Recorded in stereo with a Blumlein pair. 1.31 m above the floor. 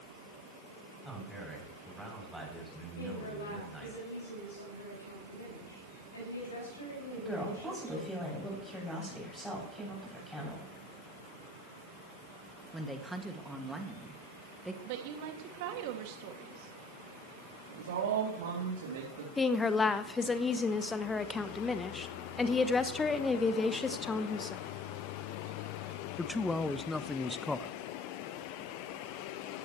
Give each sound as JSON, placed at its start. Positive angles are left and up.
{"t": 1.1, "sound": "a man speaking", "azimuth_deg": -5, "distance_m": 8.0}
{"t": 3.0, "sound": "a woman speaking", "azimuth_deg": 65, "distance_m": 6.5}
{"t": 7.2, "sound": "a woman speaking", "azimuth_deg": 5, "distance_m": 8.0}
{"t": 12.7, "sound": "a woman speaking", "azimuth_deg": -5, "distance_m": 2.0}
{"t": 14.8, "sound": "a woman speaking", "azimuth_deg": -50, "distance_m": 2.5}
{"t": 17.7, "sound": "a woman speaking", "azimuth_deg": -60, "distance_m": 3.0}
{"t": 19.4, "sound": "a woman speaking", "azimuth_deg": 15, "distance_m": 1.1}
{"t": 26.2, "sound": "a man speaking", "azimuth_deg": 10, "distance_m": 0.8}